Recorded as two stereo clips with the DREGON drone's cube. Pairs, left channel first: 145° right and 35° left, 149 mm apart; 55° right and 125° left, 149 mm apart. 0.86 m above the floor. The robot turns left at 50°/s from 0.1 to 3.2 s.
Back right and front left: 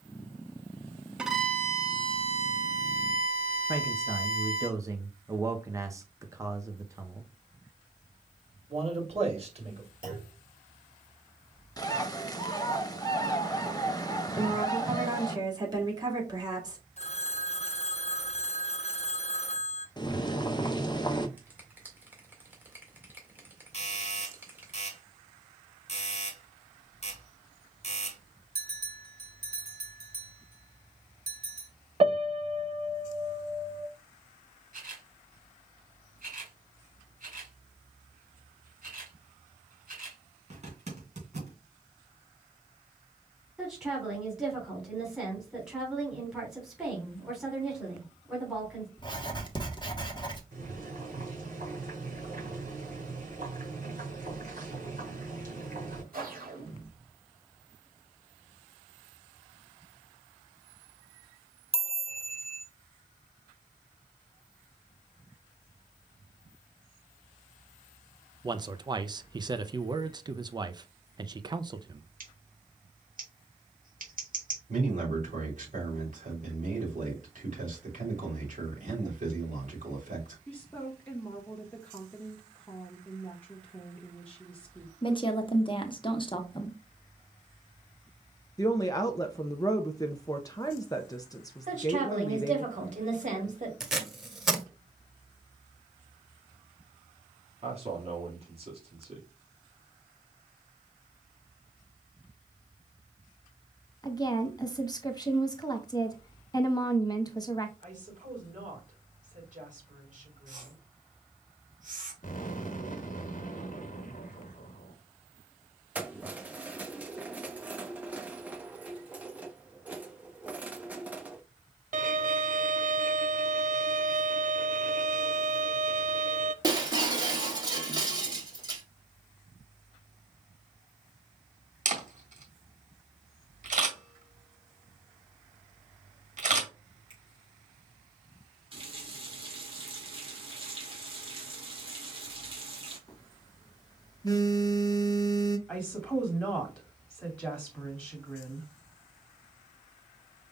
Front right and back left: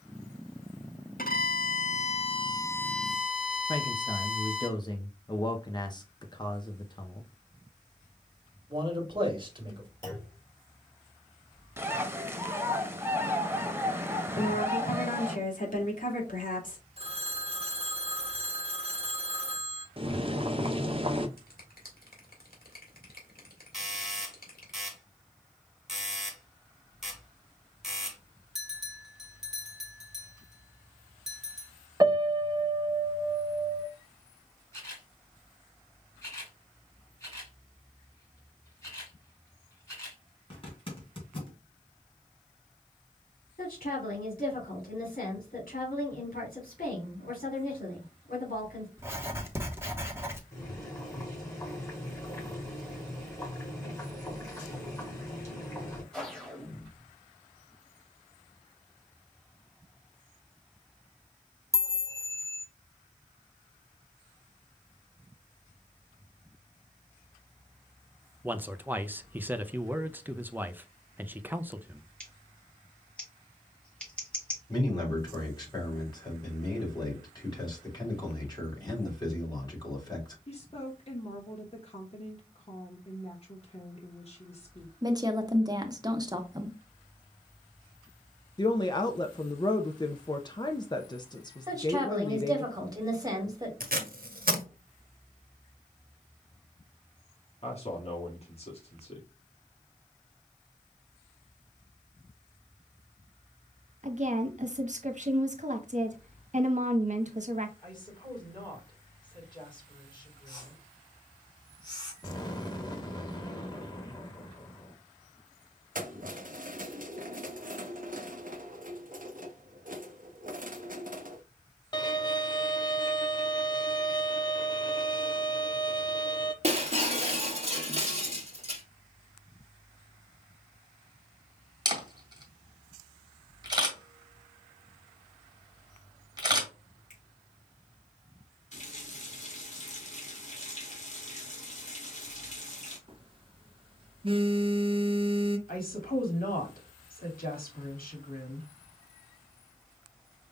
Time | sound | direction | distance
1.2 | a violin | 50° right | 0.7 m
3.7 | a man speaking | 20° right | 0.8 m
8.7 | a man speaking | 70° left | 1.8 m
10.0 | a clunk | 15° left | 3 m
11.8 | a bird | straight behind | 0.7 m
14.4 | a woman speaking | 30° right | 2 m
17.0 | a phone ringing | 175° left | 0.8 m
20.0 | boiling | 160° left | 0.7 m
21.4 | a finger snap | 45° right | 1.9 m
23.7 | a doorbell | 150° right | 1.6 m
28.6 | a bell | 40° left | 1.7 m
32.0 | a piano | 70° left | 0.6 m
34.7 | a camera shutter | 15° left | 3.5 m
40.5 | a zipper | 5° right | 2.5 m
43.6 | a woman speaking | 40° right | 2.5 m
49.0 | writing | 175° right | 1.0 m
50.5 | boiling | 15° left | 3 m
56.1 | a whoosh | 30° left | 1.9 m
61.7 | a chime | 10° left | 0.7 m
68.4 | a man speaking | 60° left | 0.5 m
72.2 | scissors | 25° left | 1.7 m
74.7 | a man speaking | 5° left | 3 m
80.5 | a woman speaking | 70° right | 1.1 m
85.0 | a woman speaking | 175° left | 0.9 m
88.6 | a woman speaking | 95° right | 0.5 m
91.7 | a woman speaking | 60° left | 1.9 m
93.8 | tape being pulled | 120° left | 1.2 m
97.6 | a man speaking | 10° right | 1.7 m
104.0 | a woman speaking | 155° left | 1.1 m
107.8 | a woman speaking | 5° left | 3.5 m
110.5 | a whoosh | 5° left | 1.8 m
112.2 | an explosion | 115° right | 1.2 m
116.0 | keys jangling | 115° left | 0.8 m
121.9 | a violin | 5° left | 0.5 m
126.6 | breaking glass | 90° left | 1.5 m
131.8 | a camera shutter | 65° left | 1.8 m
137.1 | a finger snap | 20° right | 3 m
138.7 | a running tap | 20° right | 1.9 m
143.1 | a phone buzzing | 160° left | 0.6 m
145.7 | a woman speaking | 55° right | 1.9 m